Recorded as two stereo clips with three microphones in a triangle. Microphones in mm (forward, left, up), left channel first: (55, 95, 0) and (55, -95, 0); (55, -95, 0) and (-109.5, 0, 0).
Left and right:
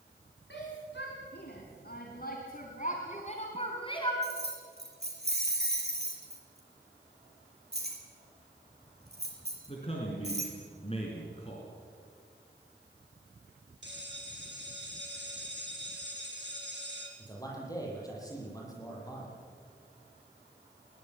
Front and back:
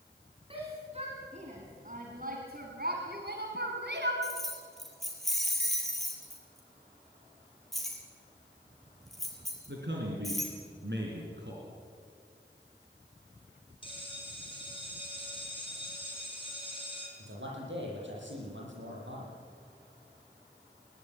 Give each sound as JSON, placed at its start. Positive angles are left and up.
{"t": 0.5, "sound": "a shout", "azimuth_deg": 90, "distance_m": 3.5}
{"t": 4.2, "sound": "keys jangling", "azimuth_deg": -120, "distance_m": 6.0}
{"t": 9.7, "sound": "a man speaking", "azimuth_deg": 145, "distance_m": 4.0}
{"t": 13.8, "sound": "a bell", "azimuth_deg": -95, "distance_m": 5.5}
{"t": 17.2, "sound": "a man speaking", "azimuth_deg": 160, "distance_m": 9.5}